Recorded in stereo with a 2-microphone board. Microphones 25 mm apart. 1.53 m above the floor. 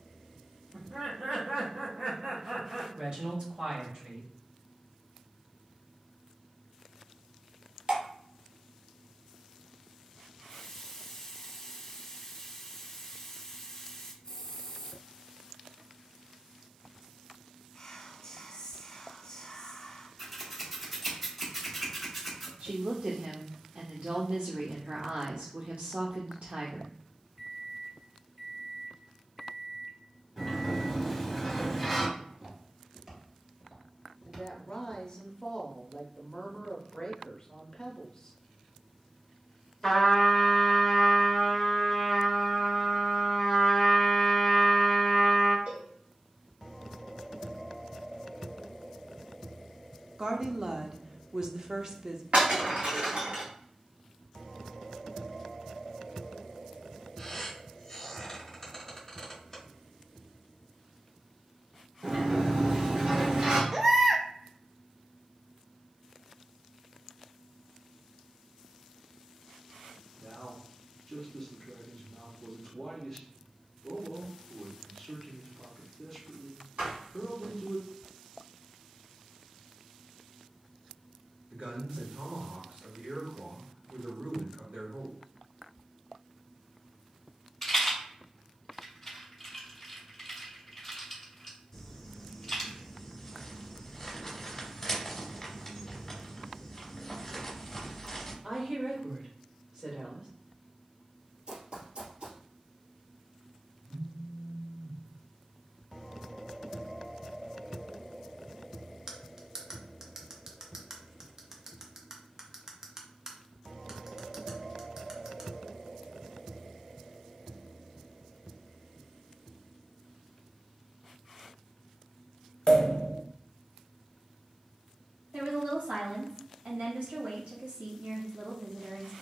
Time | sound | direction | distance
0.7 | laughter | 55° right (ahead or behind) | 1.7 m
2.9 | a man speaking | 45° right (ahead or behind) | 1.9 m
7.9 | dripping | 40° right (ahead or behind) | 0.7 m
10.5 | a running tap | 15° left (ahead or behind) | 0.6 m
14.2 | a hiss | 35° left (ahead or behind) | 1.0 m
17.8 | whispering | 30° left (ahead or behind) | 0.8 m
20.2 | scissors | 5° right (ahead or behind) | 1.1 m
22.6 | a woman speaking | 70° right (ahead or behind) | 0.6 m
27.4 | a microwave | centre (ahead or behind) | 0.5 m
30.4 | a sliding door | 10° right (ahead or behind) | 1.8 m
32.2 | footsteps | 20° right (ahead or behind) | 1.9 m
34.2 | a woman speaking | 35° left (ahead or behind) | 0.6 m
39.8 | a trumpet | 10° left (ahead or behind) | 1.1 m
45.7 | a cowbell | 60° right (ahead or behind) | 0.8 m
50.2 | a woman speaking | 30° right (ahead or behind) | 0.6 m
52.3 | breaking glass | 70° right (ahead or behind) | 1.6 m
57.2 | a squeak | 5° left (ahead or behind) | 1.6 m
62.0 | a sliding door | 50° right (ahead or behind) | 1.2 m
63.7 | a baby crying | 20° right (ahead or behind) | 0.5 m
70.2 | a man speaking | 5° left (ahead or behind) | 0.9 m
76.8 | a door slam | 65° right (ahead or behind) | 1.9 m
81.5 | a man speaking | 80° right | 1.5 m
87.6 | a rattle | centre (ahead or behind) | 1.9 m
91.7 | crumpling | 15° left (ahead or behind) | 1.9 m
98.4 | a woman speaking | 35° right (ahead or behind) | 1.0 m
101.5 | running footsteps | 45° right (ahead or behind) | 2.0 m
103.8 | a phone buzzing | 15° right (ahead or behind) | 0.8 m
109.1 | cutlery clinking | 25° right (ahead or behind) | 0.6 m
122.7 | a pop | 35° left (ahead or behind) | 0.8 m
125.3 | a woman speaking | 75° right (ahead or behind) | 1.9 m